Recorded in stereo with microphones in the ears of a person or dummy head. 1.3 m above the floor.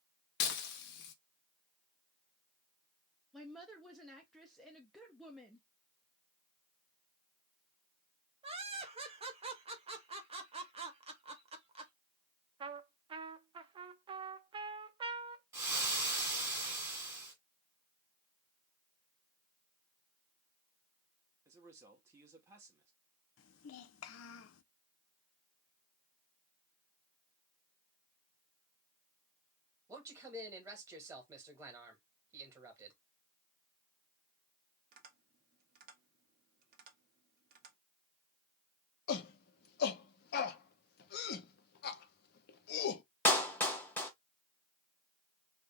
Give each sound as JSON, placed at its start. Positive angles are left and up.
{"t": 0.4, "sound": "dishes clattering", "side_deg": 65, "distance_m": 1.1}
{"t": 3.3, "sound": "a woman speaking", "side_deg": 5, "distance_m": 0.8}
{"t": 8.4, "sound": "laughter", "side_deg": -30, "distance_m": 0.9}
{"t": 12.6, "sound": "a trumpet", "side_deg": -30, "distance_m": 0.6}
{"t": 15.5, "sound": "frying", "side_deg": -15, "distance_m": 2.0}
{"t": 21.4, "sound": "a man speaking", "side_deg": -15, "distance_m": 1.5}
{"t": 23.4, "sound": "a child speaking", "side_deg": 80, "distance_m": 0.5}
{"t": 29.9, "sound": "a man speaking", "side_deg": -20, "distance_m": 1.8}
{"t": 34.9, "sound": "tapping", "side_deg": -55, "distance_m": 1.3}
{"t": 39.1, "sound": "a shout", "side_deg": 60, "distance_m": 0.9}
{"t": 43.2, "sound": "a clap", "side_deg": 10, "distance_m": 1.0}